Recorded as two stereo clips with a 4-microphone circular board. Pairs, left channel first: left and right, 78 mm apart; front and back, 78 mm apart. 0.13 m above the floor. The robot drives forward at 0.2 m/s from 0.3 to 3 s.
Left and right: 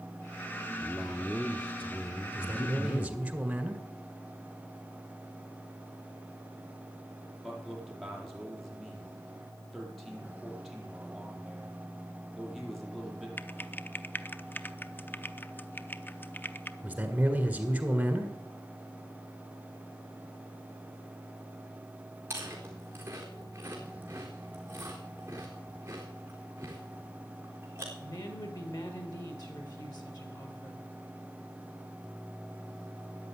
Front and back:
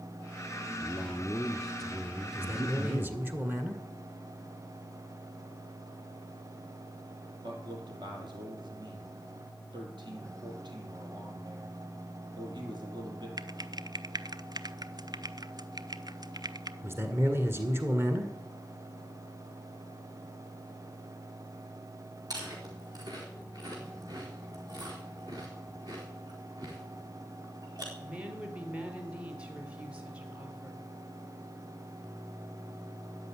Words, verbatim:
Does that mean its usual manner? Buck looked about as old as me, thirteen or fourteen or long hair, though he was a little bit. Was that merely his usual manner?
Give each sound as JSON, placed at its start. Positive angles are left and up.
{"t": 0.8, "sound": "a man speaking", "azimuth_deg": 55, "distance_m": 1.1}
{"t": 2.3, "sound": "a man speaking", "azimuth_deg": -145, "distance_m": 1.7}
{"t": 7.4, "sound": "a man speaking", "azimuth_deg": 180, "distance_m": 5.0}
{"t": 13.4, "sound": "typing on a keyboard", "azimuth_deg": 150, "distance_m": 0.6}
{"t": 16.8, "sound": "a man speaking", "azimuth_deg": -150, "distance_m": 1.9}
{"t": 22.3, "sound": "chewing", "azimuth_deg": -150, "distance_m": 4.0}
{"t": 28.0, "sound": "a woman speaking", "azimuth_deg": 105, "distance_m": 3.5}